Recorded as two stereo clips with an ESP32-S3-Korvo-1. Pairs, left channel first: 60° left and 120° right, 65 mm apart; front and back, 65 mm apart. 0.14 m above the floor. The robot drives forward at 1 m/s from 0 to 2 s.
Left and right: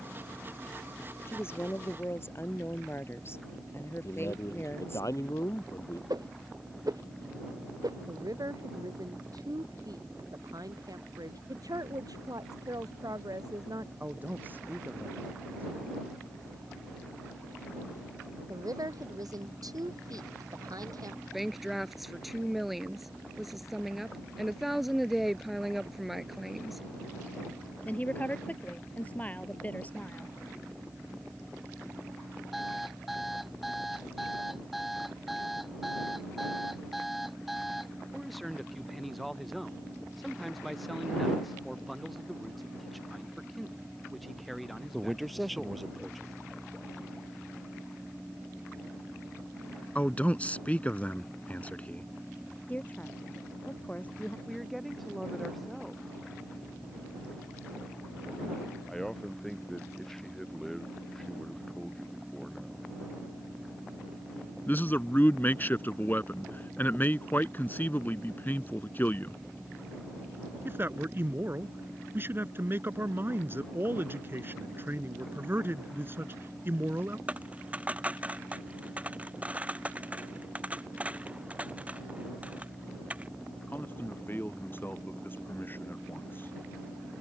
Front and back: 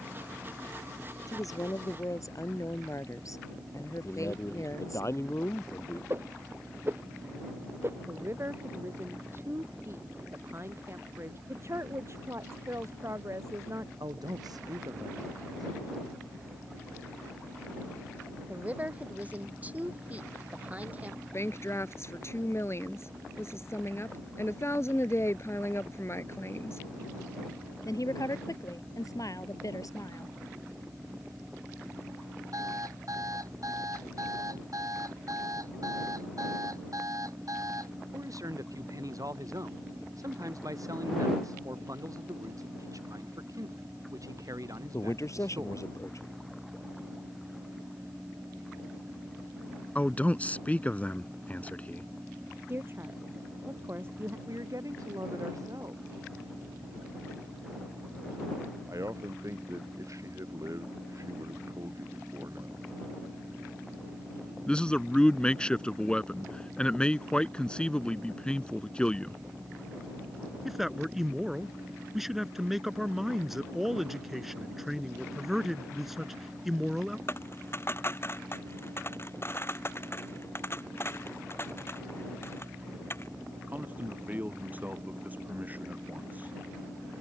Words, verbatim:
She was one of the world's unknown martyrs, and her fate mirrors the dining room. The river had risen two feet at the Pine Camp Bridge. The chart which plots Carol's progress is not... Oh, don't speak of it. The river had risen two feet at the Pine Camp. Bank drafts for two millions. This is summing up, and a thousand a day piling up for my claims. Then he recovered quickly and smiled a bitter smile. Horace earned a few pennies all his own, sometimes by selling nuts or bundles of the roots of each kind for kindling, which he carried on his back. The winter session was approaching. Oh, don't speak of them, answered he. Dear Charlie, of course you have... We are getting to love it ourselves. I often think that if she had lived, she would have told you before now. This is a rude makeshift of a weapon, and it may quite conceivably be painful to kill you. If that were immoral, we should have to make up our minds that all education and training were perverted with such immoral elements. Conniston availed himself of this permission at once.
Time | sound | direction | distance
1.3 | a woman speaking | 15° left | ?
4.0 | a man speaking | 35° left | ?
6.1 | a whoosh | 130° right | ?
8.1 | a woman speaking | 130° right | ?
11.5 | a woman speaking | 135° right | ?
14.0 | a man speaking | straight behind | ?
18.5 | a woman speaking | 115° right | ?
21.3 | a woman speaking | 35° right | ?
27.9 | a woman speaking | straight ahead | ?
32.5 | an alarm clock | 155° left | ?
38.1 | a man speaking | 150° left | ?
44.9 | a man speaking | 30° right | ?
50.0 | a man speaking | 30° left | ?
52.7 | a woman speaking | 125° left | ?
54.5 | a woman speaking | 150° left | ?
58.9 | a man speaking | 145° left | ?
64.7 | a man speaking | 60° left | ?
70.7 | a man speaking | 95° right | ?
77.3 | a dropped coin | 50° right | ?
83.7 | a man speaking | 115° left | ?